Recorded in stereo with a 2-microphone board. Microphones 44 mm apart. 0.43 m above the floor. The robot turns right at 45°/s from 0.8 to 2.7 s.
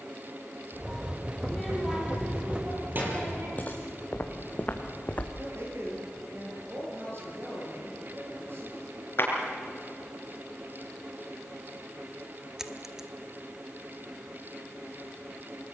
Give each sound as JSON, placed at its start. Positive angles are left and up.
{"t": 1.4, "sound": "a child speaking", "azimuth_deg": 165, "distance_m": 8.5}
{"t": 3.6, "sound": "footsteps", "side_deg": 35, "distance_m": 3.0}
{"t": 5.4, "sound": "a man speaking", "side_deg": -60, "distance_m": 7.5}
{"t": 9.2, "sound": "a clap", "side_deg": 50, "distance_m": 4.5}
{"t": 12.6, "sound": "a dropped coin", "side_deg": -10, "distance_m": 1.0}